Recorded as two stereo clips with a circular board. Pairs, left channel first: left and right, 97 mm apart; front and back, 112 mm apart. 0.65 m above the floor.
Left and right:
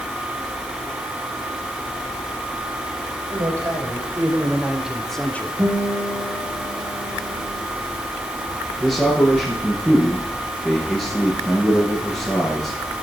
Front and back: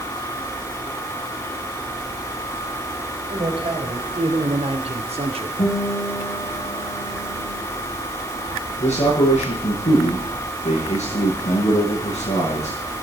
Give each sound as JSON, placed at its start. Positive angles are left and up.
{"t": 3.3, "sound": "a man speaking", "azimuth_deg": -145, "distance_m": 3.0}
{"t": 5.6, "sound": "a guitar", "azimuth_deg": -20, "distance_m": 5.0}
{"t": 8.8, "sound": "a man speaking", "azimuth_deg": 0, "distance_m": 9.0}